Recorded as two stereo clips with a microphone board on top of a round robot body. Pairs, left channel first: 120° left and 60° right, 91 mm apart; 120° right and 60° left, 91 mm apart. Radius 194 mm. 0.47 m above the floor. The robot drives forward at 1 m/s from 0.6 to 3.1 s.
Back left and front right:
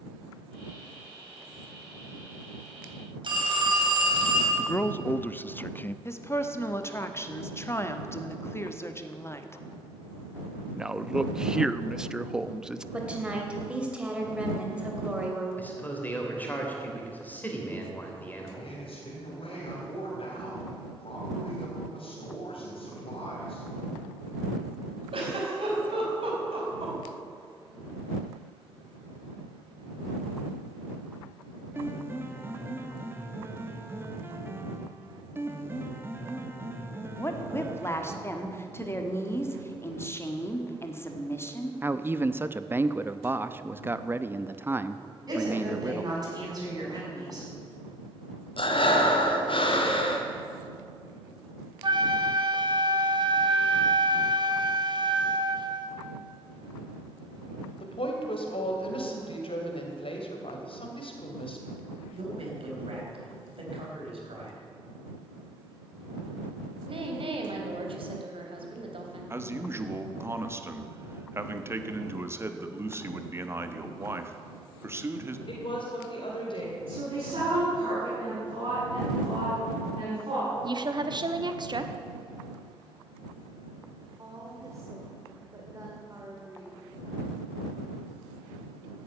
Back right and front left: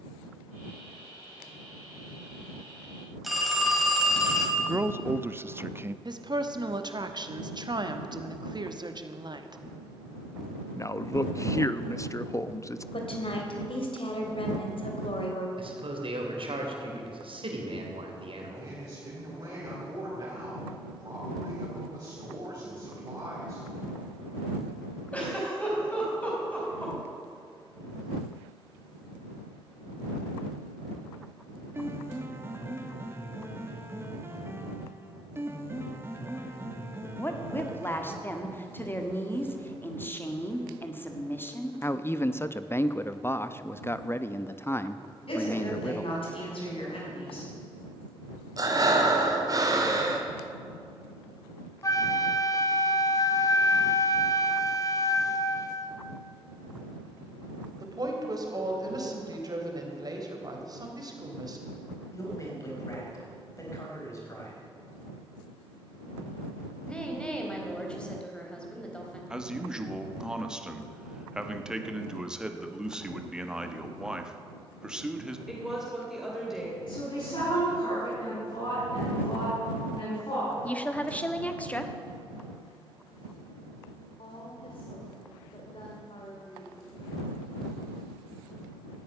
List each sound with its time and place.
3.2 s a phone ringing: 30° right, 3.5 m
4.6 s a man speaking: 80° left, 0.7 m
6.0 s a woman speaking: 65° left, 1.5 m
10.8 s a man speaking: 135° right, 0.8 m
12.9 s a woman speaking: 135° right, 3 m
15.6 s a man speaking: 50° left, 3 m
18.4 s a man speaking: 105° left, 4.5 m
25.1 s a giggle: 45° right, 4.5 m
31.7 s a piano: straight ahead, 1.7 m
37.2 s a woman speaking: straight behind, 1.9 m
41.8 s a man speaking: 95° right, 0.9 m
45.3 s a woman speaking: 105° right, 6 m
48.6 s breathing: 105° left, 1.9 m
51.8 s a flute: 75° right, 1.4 m
57.8 s a woman speaking: 105° left, 2.5 m
62.1 s a man speaking: 65° right, 4.5 m
66.9 s a woman speaking: 40° right, 3 m
69.3 s a man speaking: 15° right, 1.4 m
75.5 s a woman speaking: 145° left, 3 m
76.9 s a woman speaking: 85° right, 7.5 m
80.6 s a woman speaking: 50° right, 1.5 m
84.2 s a woman speaking: 115° right, 2.5 m